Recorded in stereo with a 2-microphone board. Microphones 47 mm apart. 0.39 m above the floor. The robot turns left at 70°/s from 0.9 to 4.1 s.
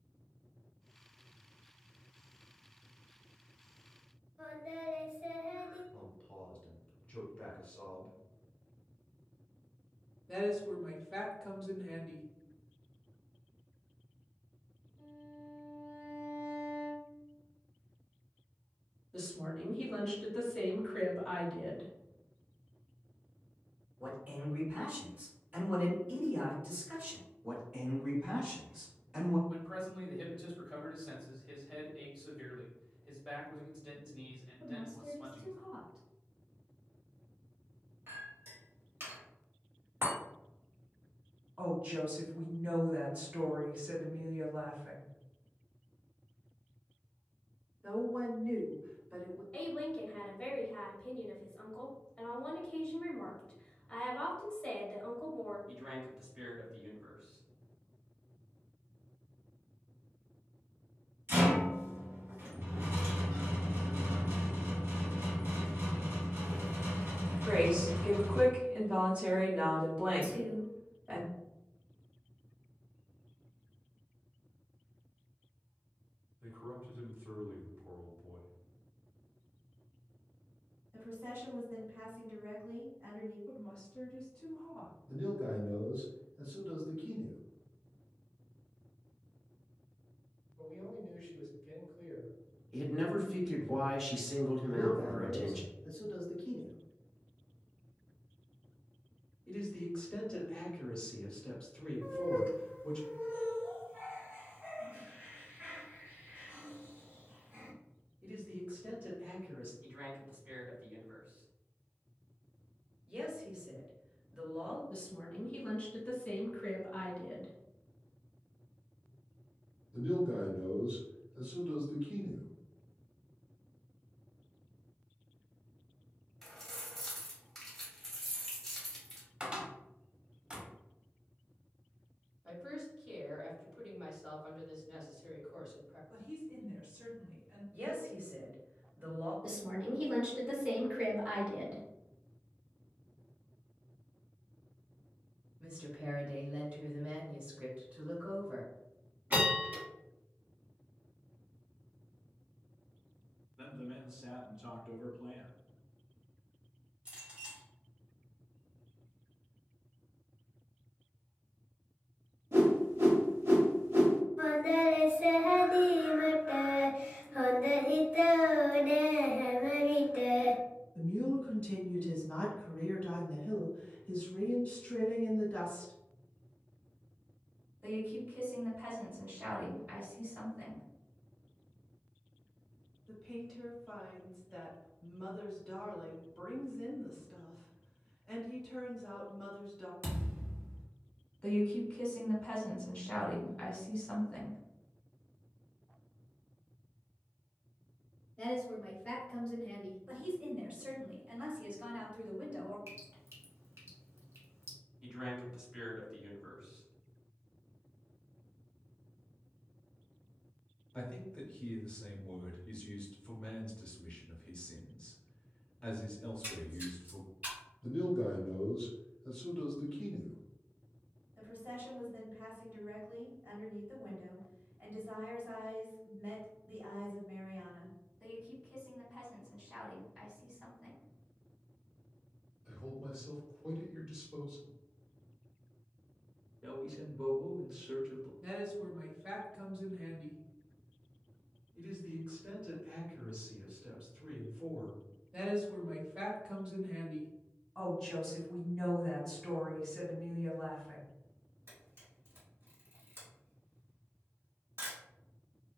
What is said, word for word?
Paul paused and choked back a sob. That is where my fat comes in handy. This morning he lunched at the same crib I did. What angry passions, and what an idiotic discussion. What angry passions, and what... When presently the hypnotist recovered his senses, his head ached severely. His back was against Denton's knees, and the Denton was smudging. Too hot. Oh, Joseph, we know that story, said Amelia, laughing. No one knew, but it was... Abe Lincoln had a very high opinion of his uncle, and on one occasion remarked, I have often said that Uncle Mort... He drank of the spirit of the universe. Grace gave a quick, involuntary nod and blinked. Two. And they corrupted him thoroughly, the poor old boy. The procession was then passing directly underneath. But mustard is too hot. The Nilgai knows, and so does the Kinu. But we only knew she was getting clear. He had never figured why she singled him out for her attention. And so does the Kinu. It is the extent and accuracy of steps three and four, which... It is the extent and accuracy... He drank of the spirit of the universe. Yes, he said. The law this morning, he lunched at the same crib I did. The Nilgai knows, and so does the Kinu. Under this necessary course of preparation. But he's in there, certainly. And yes, he said. The law... This morning he lunched at the same crib I did. Mister Paraday lent her the manuscript to look over. Then the men sat and talked over a plan. The mule continued his mad career down the hill, his reins trailing in the dust. Though you keep kissing the peasants and shouting, I see something. The painter finds that Mother's darling brings in the stuff, and he turns out Mother's darling. Though you keep kissing the peasants and shouting, I see something. That is where my fat comes in handy. But he's in there, certainly, unless he has gone out through the window or... He drank of the spirit of the universe. I think that here the same word is used for man's dismission of his sins, as is elsewhere used for... The Nilgai knows, and so does the Kinu. The procession was then passing directly underneath the window, and Desire's eyes met the eyes of Mariana. Though you keep kissing the peasants and shouting, I see something. I hold myself quite at your disposal. Now we send Bobo in search of the... That is where my fat comes in handy. It is the extent and accuracy of steps three and four. That is where my fat comes in handy. Oh, Joseph, we know that story, said Amelia, laughing.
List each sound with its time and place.
4.4 s singing: 25° right (ahead or behind), 0.7 m
5.9 s a man speaking: 30° left (ahead or behind), 1.0 m
10.3 s a woman speaking: centre (ahead or behind), 0.8 m
15.0 s a violin: 40° right (ahead or behind), 1.3 m
19.1 s a woman speaking: 5° left (ahead or behind), 1.5 m
24.0 s a man speaking: 35° right (ahead or behind), 1.9 m
27.4 s a man speaking: 20° right (ahead or behind), 1.0 m
29.5 s a man speaking: 15° right (ahead or behind), 1.6 m
34.6 s a woman speaking: 15° right (ahead or behind), 1.0 m
38.1 s a clink: 55° right (ahead or behind), 1.2 m
40.0 s a chime: 60° right (ahead or behind), 1.5 m
41.6 s a woman speaking: 35° right (ahead or behind), 1.0 m
47.8 s a woman speaking: 30° right (ahead or behind), 1.9 m
49.5 s a woman speaking: 20° left (ahead or behind), 0.9 m
55.7 s a man speaking: 15° right (ahead or behind), 0.9 m
61.3 s a rattle: 55° right (ahead or behind), 1.8 m
67.4 s a woman speaking: 35° right (ahead or behind), 1.5 m
70.2 s a woman speaking: 40° right (ahead or behind), 1.8 m
76.4 s a man speaking: 55° right (ahead or behind), 1.4 m
80.9 s a woman speaking: 60° right (ahead or behind), 1.6 m
83.5 s a woman speaking: 20° left (ahead or behind), 1.3 m
85.1 s a man speaking: 35° right (ahead or behind), 1.5 m
90.6 s a man speaking: 10° left (ahead or behind), 1.3 m
92.7 s a man speaking: 5° right (ahead or behind), 0.8 m
94.7 s a man speaking: 25° left (ahead or behind), 1.2 m
99.5 s a man speaking: 20° left (ahead or behind), 0.8 m
102.0 s laughter: 35° right (ahead or behind), 1.9 m
108.2 s a man speaking: 40° right (ahead or behind), 1.7 m
109.8 s a man speaking: 40° right (ahead or behind), 1.7 m
113.1 s a woman speaking: 20° right (ahead or behind), 0.9 m
114.9 s a woman speaking: 25° left (ahead or behind), 1.0 m
119.9 s a man speaking: 25° right (ahead or behind), 1.3 m
126.4 s keys jangling: centre (ahead or behind), 1.4 m
129.4 s a cupboard door: 20° right (ahead or behind), 0.6 m
132.4 s a woman speaking: 15° right (ahead or behind), 1.1 m
136.1 s a woman speaking: 25° right (ahead or behind), 1.4 m
137.7 s a woman speaking: 45° right (ahead or behind), 1.7 m
139.4 s a woman speaking: 25° right (ahead or behind), 1.0 m
145.6 s a woman speaking: 30° right (ahead or behind), 1.2 m
149.3 s a bell: 45° right (ahead or behind), 2.0 m
153.6 s a man speaking: 15° right (ahead or behind), 0.8 m
157.1 s a clink: 30° right (ahead or behind), 1.2 m
162.5 s a whoosh: 65° right (ahead or behind), 0.6 m
164.4 s singing: 35° right (ahead or behind), 1.9 m
170.9 s a woman speaking: 25° left (ahead or behind), 1.1 m
177.8 s a woman speaking: 40° right (ahead or behind), 2.0 m
183.1 s a woman speaking: 5° left (ahead or behind), 1.1 m
190.0 s a thud: 70° right (ahead or behind), 1.0 m
191.4 s a woman speaking: 20° left (ahead or behind), 1.1 m
198.4 s a woman speaking: 20° left (ahead or behind), 0.8 m
200.1 s a woman speaking: 30° right (ahead or behind), 1.0 m
202.9 s dripping: 75° right (ahead or behind), 0.8 m
205.0 s a man speaking: 15° right (ahead or behind), 1.0 m
210.9 s a man speaking: 25° left (ahead or behind), 0.8 m
216.2 s a splash: 35° right (ahead or behind), 1.3 m
217.8 s a man speaking: 10° left (ahead or behind), 0.8 m
221.4 s a woman speaking: 45° right (ahead or behind), 2.0 m
228.2 s a woman speaking: 15° right (ahead or behind), 1.8 m
232.7 s a man speaking: 15° right (ahead or behind), 1.3 m
236.6 s a man speaking: 15° right (ahead or behind), 0.8 m
238.4 s a woman speaking: 20° right (ahead or behind), 0.9 m
241.8 s a man speaking: 25° right (ahead or behind), 1.7 m
245.3 s a woman speaking: 20° right (ahead or behind), 0.9 m
247.8 s a woman speaking: 5° left (ahead or behind), 1.7 m
251.7 s a camera shutter: 65° right (ahead or behind), 1.5 m